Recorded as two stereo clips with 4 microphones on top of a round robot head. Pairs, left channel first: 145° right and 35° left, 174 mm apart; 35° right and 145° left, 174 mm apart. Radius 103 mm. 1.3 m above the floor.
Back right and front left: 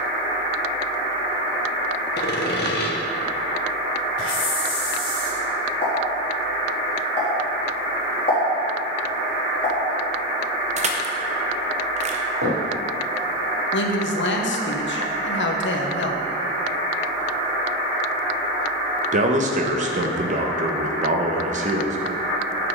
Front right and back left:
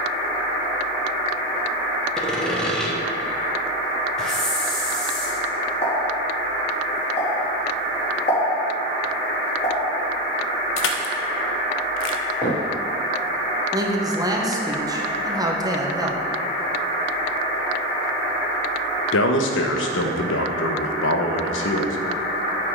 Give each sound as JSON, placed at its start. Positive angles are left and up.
{"t": 2.2, "sound": "sawing", "azimuth_deg": -120, "distance_m": 1.1}
{"t": 4.2, "sound": "a hiss", "azimuth_deg": -115, "distance_m": 1.0}
{"t": 5.8, "sound": "a pop", "azimuth_deg": -85, "distance_m": 3.0}
{"t": 10.8, "sound": "crushing", "azimuth_deg": -20, "distance_m": 0.7}
{"t": 12.4, "sound": "footsteps", "azimuth_deg": 30, "distance_m": 3.0}
{"t": 13.7, "sound": "a man speaking", "azimuth_deg": -145, "distance_m": 1.1}
{"t": 19.1, "sound": "a man speaking", "azimuth_deg": -15, "distance_m": 1.0}